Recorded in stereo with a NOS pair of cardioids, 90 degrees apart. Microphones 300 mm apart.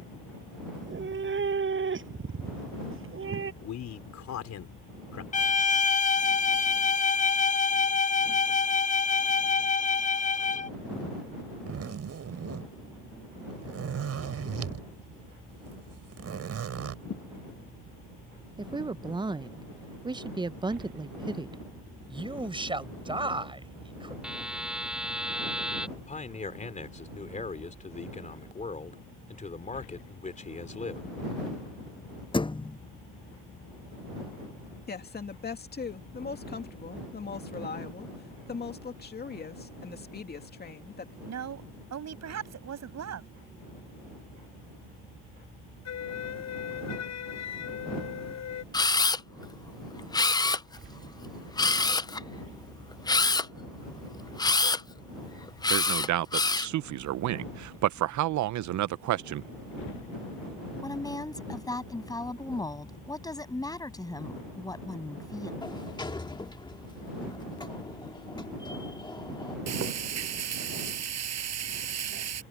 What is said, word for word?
We caught him. If we were blind, we should be abundantly pitied. You shall die. Pioneer annexes new areas to the economic world and to the market in which he has lived. Yes, and the best too. The most comfortable, the most reliable, the most luxurious, and the speediest train that... No, only perhaps it wasn't love. There's no doubt that the Sufis are winning, but for how long is another question. When a man's of that infallible mold, what does it matter to him what one would feel?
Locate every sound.
0.8 s a cat meowing: 40° right; by 3.5 s 45° right
3.6 s a man speaking: 65° left
5.3 s a violin: 25° left
11.7 s a zipper: 55° right
17.1 s a thud: 55° left
18.6 s a woman speaking: 15° right
22.1 s a man speaking: 15° right
24.2 s a buzzer: 5° right
26.0 s a man speaking: 25° left
32.3 s a thud: 15° left
34.9 s a woman speaking: 30° left
41.2 s a woman speaking: 60° right
45.9 s a flute: 60° left
48.7 s a camera shutter: 15° left
55.7 s a man speaking: 70° right
60.8 s a woman speaking: 10° left
65.6 s a sliding door: 15° left
69.7 s frying: 60° right